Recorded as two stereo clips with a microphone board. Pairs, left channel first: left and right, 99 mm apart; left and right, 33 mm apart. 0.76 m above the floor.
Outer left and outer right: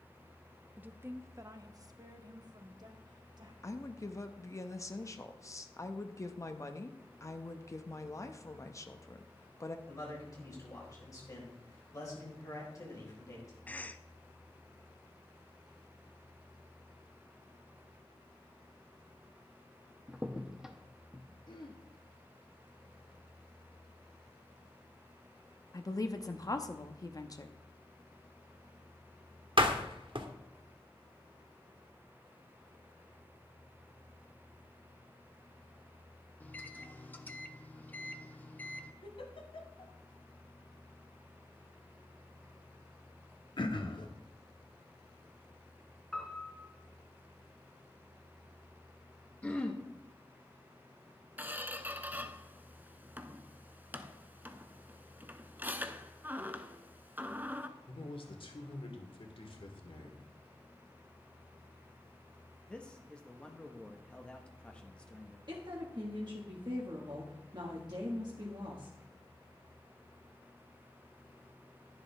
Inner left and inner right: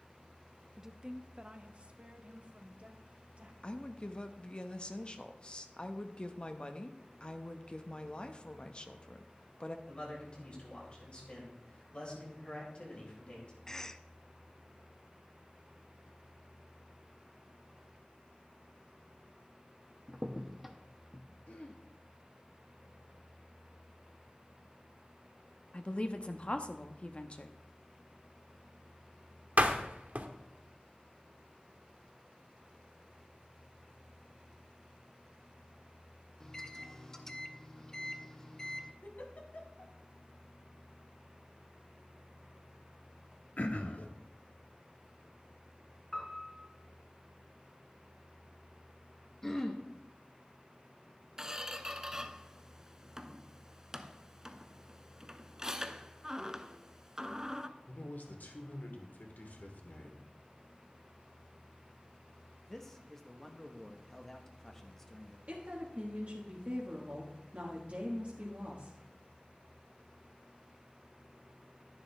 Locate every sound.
0.8 s a woman speaking: 15° right (ahead or behind), 0.5 m; by 3.5 s 50° right (ahead or behind), 1.7 m
3.6 s a woman speaking: 30° left (ahead or behind), 0.7 m
9.9 s a man speaking: 35° left (ahead or behind), 4 m
13.7 s a cough: 15° left (ahead or behind), 0.5 m
20.1 s a crack: 5° right (ahead or behind), 0.8 m
21.5 s throat clearing: 50° left (ahead or behind), 1.3 m
25.7 s a woman speaking: 35° left (ahead or behind), 0.8 m
29.6 s a door slam: 60° right (ahead or behind), 1.1 m
36.4 s a microwave: 20° left (ahead or behind), 0.7 m
39.0 s a giggle: 65° left (ahead or behind), 1.3 m
43.6 s throat clearing: 50° left (ahead or behind), 1.0 m
46.1 s a piano: centre (ahead or behind), 1.8 m
49.4 s throat clearing: 15° left (ahead or behind), 1.1 m
51.4 s a squeak: 20° right (ahead or behind), 0.7 m
57.9 s a man speaking: 65° left (ahead or behind), 1.8 m
62.7 s a man speaking: 10° left (ahead or behind), 1.1 m
65.5 s a woman speaking: 50° right (ahead or behind), 1.5 m